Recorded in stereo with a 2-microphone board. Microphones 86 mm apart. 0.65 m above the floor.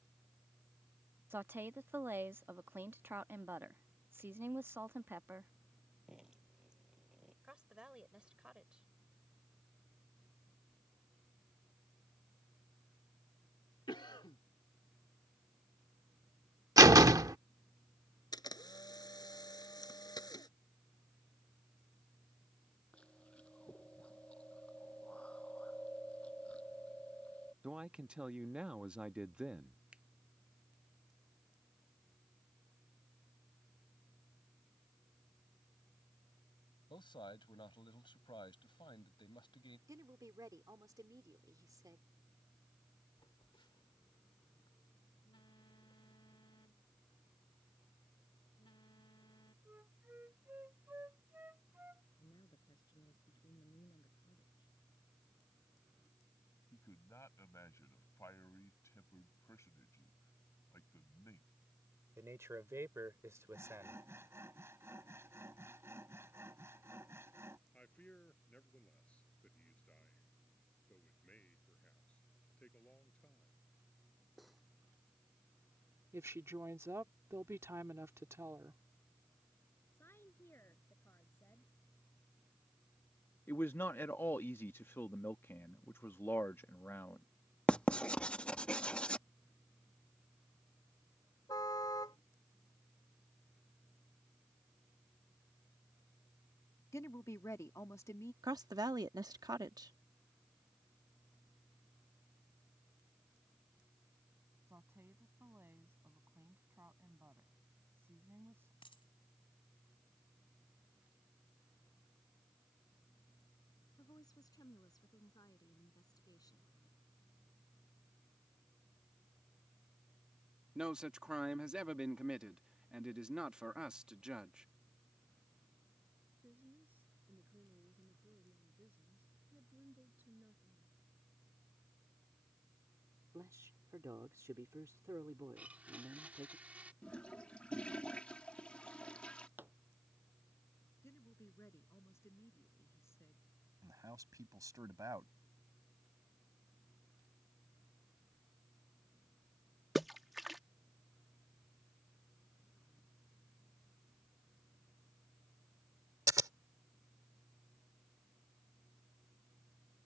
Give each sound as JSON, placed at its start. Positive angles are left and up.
{"t": 1.3, "sound": "a woman speaking", "side_deg": -25}
{"t": 6.1, "sound": "dripping", "side_deg": -10}
{"t": 7.4, "sound": "a woman speaking", "side_deg": -10}
{"t": 13.9, "sound": "a cough", "side_deg": 65}
{"t": 16.8, "sound": "a door slam", "side_deg": -45}
{"t": 18.3, "sound": "a camera shutter", "side_deg": 50}
{"t": 22.9, "sound": "chewing", "side_deg": 15}
{"t": 27.6, "sound": "a man speaking", "side_deg": -10}
{"t": 29.9, "sound": "a finger snap", "side_deg": -10}
{"t": 36.9, "sound": "a man speaking", "side_deg": 70}
{"t": 39.9, "sound": "a woman speaking", "side_deg": -45}
{"t": 43.2, "sound": "a phone buzzing", "side_deg": 70}
{"t": 49.6, "sound": "a flute", "side_deg": -25}
{"t": 52.2, "sound": "a woman speaking", "side_deg": 60}
{"t": 56.7, "sound": "a man speaking", "side_deg": 35}
{"t": 62.2, "sound": "a man speaking", "side_deg": -30}
{"t": 63.5, "sound": "sawing", "side_deg": -30}
{"t": 67.7, "sound": "a man speaking", "side_deg": 15}
{"t": 74.4, "sound": "cutlery clinking", "side_deg": 0}
{"t": 76.1, "sound": "a woman speaking", "side_deg": -35}
{"t": 79.9, "sound": "a woman speaking", "side_deg": 30}
{"t": 83.5, "sound": "a man speaking", "side_deg": 25}
{"t": 87.7, "sound": "writing", "side_deg": 15}
{"t": 91.5, "sound": "a car horn", "side_deg": 50}
{"t": 96.9, "sound": "a woman speaking", "side_deg": 35}
{"t": 98.4, "sound": "a woman speaking", "side_deg": -50}
{"t": 104.7, "sound": "a woman speaking", "side_deg": -25}
{"t": 108.8, "sound": "a dropped coin", "side_deg": 85}
{"t": 114.0, "sound": "a woman speaking", "side_deg": 50}
{"t": 120.8, "sound": "a man speaking", "side_deg": -10}
{"t": 126.4, "sound": "a woman speaking", "side_deg": -20}
{"t": 133.3, "sound": "a man speaking", "side_deg": -35}
{"t": 135.6, "sound": "a blender", "side_deg": -20}
{"t": 137.0, "sound": "a toilet flushing", "side_deg": 15}
{"t": 139.6, "sound": "a pop", "side_deg": -25}
{"t": 141.0, "sound": "a woman speaking", "side_deg": 30}
{"t": 143.8, "sound": "a man speaking", "side_deg": -40}
{"t": 149.9, "sound": "a splash", "side_deg": 0}
{"t": 156.3, "sound": "scissors", "side_deg": -40}